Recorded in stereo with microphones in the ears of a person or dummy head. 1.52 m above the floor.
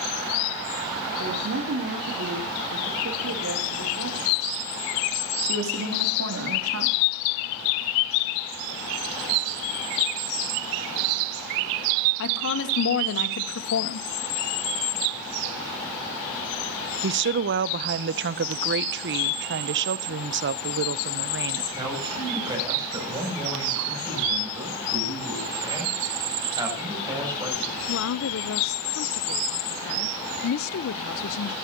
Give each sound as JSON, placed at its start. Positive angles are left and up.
{"t": 1.2, "sound": "a woman speaking", "side_deg": -60, "distance_m": 3.0}
{"t": 5.4, "sound": "a woman speaking", "side_deg": -80, "distance_m": 3.0}
{"t": 12.2, "sound": "a woman speaking", "side_deg": 65, "distance_m": 1.7}
{"t": 17.0, "sound": "a woman speaking", "side_deg": -55, "distance_m": 0.6}
{"t": 21.7, "sound": "a man speaking", "side_deg": -20, "distance_m": 7.5}
{"t": 27.9, "sound": "a woman speaking", "side_deg": 70, "distance_m": 0.6}